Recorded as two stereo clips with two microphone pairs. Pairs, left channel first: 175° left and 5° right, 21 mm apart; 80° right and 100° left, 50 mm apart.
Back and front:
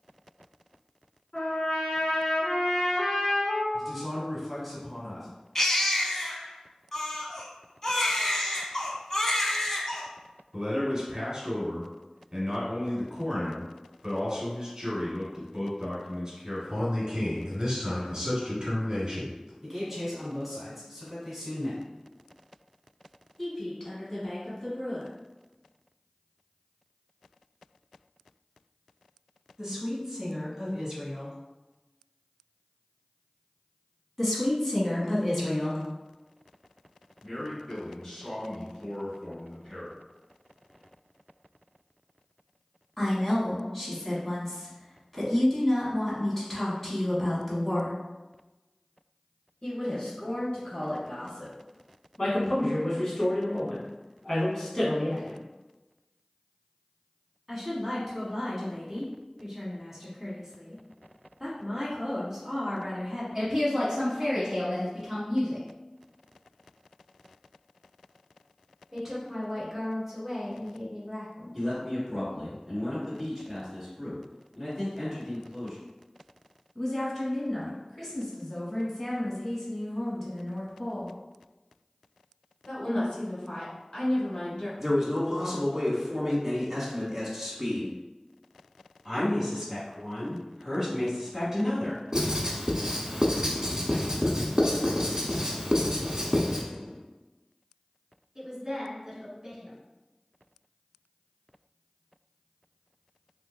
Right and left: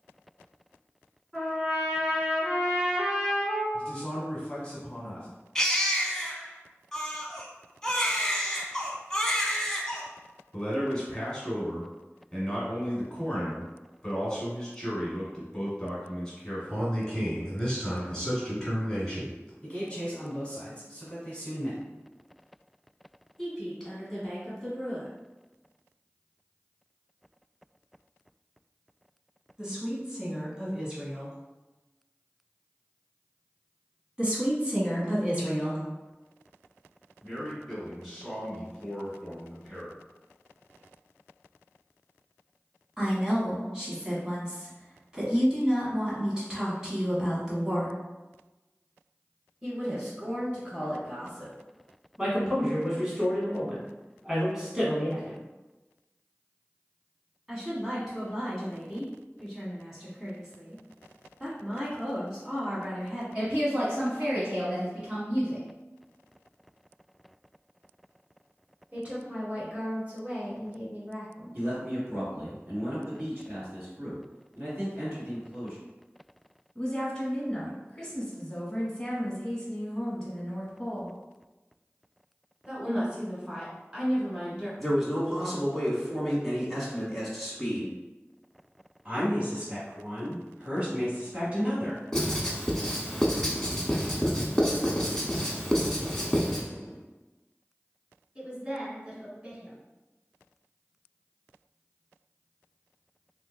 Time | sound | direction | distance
1.3 | a trumpet | 170° left | 1.1 m
3.7 | a man speaking | 100° right | 1.2 m
5.5 | a baby crying | 155° right | 0.6 m
10.5 | a man speaking | 15° right | 1.2 m
16.7 | a man speaking | straight ahead | 1.2 m
19.6 | a man speaking | 70° right | 1.5 m
23.4 | a woman speaking | 170° right | 1.6 m
29.6 | a woman speaking | 45° left | 1.7 m
34.2 | a woman speaking | 100° left | 1.2 m
37.2 | a man speaking | 175° left | 1.6 m
43.0 | a woman speaking | 130° left | 1.2 m
49.6 | a woman speaking | 150° left | 1.8 m
52.2 | a man speaking | 165° left | 1.1 m
57.5 | a woman speaking | 55° left | 1.1 m
63.3 | a woman speaking | 75° left | 1.1 m
68.9 | a woman speaking | 70° left | 1.8 m
71.5 | a man speaking | 85° left | 2.0 m
76.8 | a woman speaking | 145° right | 1.1 m
82.7 | a woman speaking | 160° left | 1.9 m
84.8 | a man speaking | 10° left | 1.0 m
89.0 | a woman speaking | 55° left | 1.7 m
92.1 | writing | 5° right | 0.8 m
98.3 | a woman speaking | 40° left | 1.8 m